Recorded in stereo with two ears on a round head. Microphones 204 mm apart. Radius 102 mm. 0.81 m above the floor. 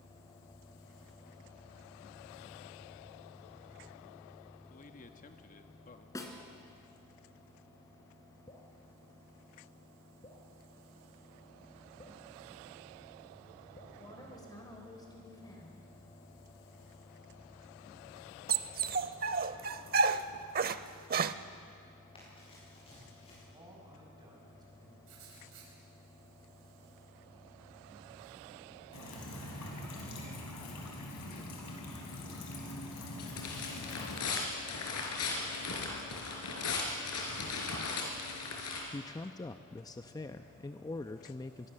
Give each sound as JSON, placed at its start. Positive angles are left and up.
{"t": 4.7, "sound": "a man speaking", "side_deg": 35, "distance_m": 1.1}
{"t": 6.2, "sound": "a snare drum", "side_deg": 15, "distance_m": 2.5}
{"t": 8.5, "sound": "dripping", "side_deg": 25, "distance_m": 1.7}
{"t": 14.0, "sound": "a woman speaking", "side_deg": 20, "distance_m": 4.5}
{"t": 18.5, "sound": "a dog barking", "side_deg": -40, "distance_m": 0.7}
{"t": 22.1, "sound": "running footsteps", "side_deg": 25, "distance_m": 9.0}
{"t": 23.5, "sound": "a man speaking", "side_deg": -20, "distance_m": 6.5}
{"t": 25.1, "sound": "writing", "side_deg": -70, "distance_m": 5.0}
{"t": 28.9, "sound": "dripping", "side_deg": 85, "distance_m": 4.5}
{"t": 33.2, "sound": "tearing paper", "side_deg": 70, "distance_m": 4.5}
{"t": 38.9, "sound": "a man speaking", "side_deg": 15, "distance_m": 0.6}